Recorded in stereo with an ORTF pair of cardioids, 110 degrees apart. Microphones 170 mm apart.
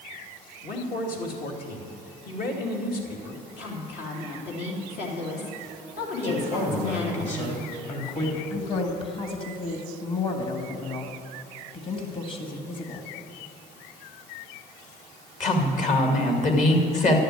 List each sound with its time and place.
0.6 s a man speaking: 60° left, 2.5 m
3.6 s a woman speaking: 70° left, 3 m
6.2 s a man speaking: 45° left, 3 m
8.5 s a woman speaking: 30° left, 1.8 m
15.4 s a woman speaking: 45° left, 2 m